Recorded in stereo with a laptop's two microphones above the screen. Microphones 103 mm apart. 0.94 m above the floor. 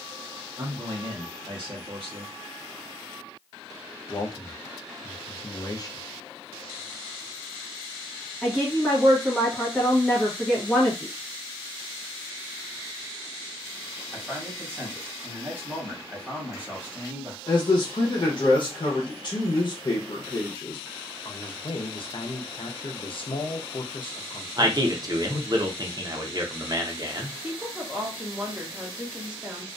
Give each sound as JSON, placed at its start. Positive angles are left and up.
{"t": 0.6, "sound": "a man speaking", "side_deg": -45, "distance_m": 0.8}
{"t": 4.1, "sound": "a man speaking", "side_deg": 35, "distance_m": 0.5}
{"t": 8.4, "sound": "a woman speaking", "side_deg": 5, "distance_m": 0.8}
{"t": 14.1, "sound": "a man speaking", "side_deg": -15, "distance_m": 1.4}
{"t": 17.5, "sound": "a man speaking", "side_deg": 45, "distance_m": 0.7}
{"t": 21.2, "sound": "a man speaking", "side_deg": 55, "distance_m": 0.5}
{"t": 24.6, "sound": "a man speaking", "side_deg": -40, "distance_m": 0.6}
{"t": 27.4, "sound": "a woman speaking", "side_deg": -10, "distance_m": 0.5}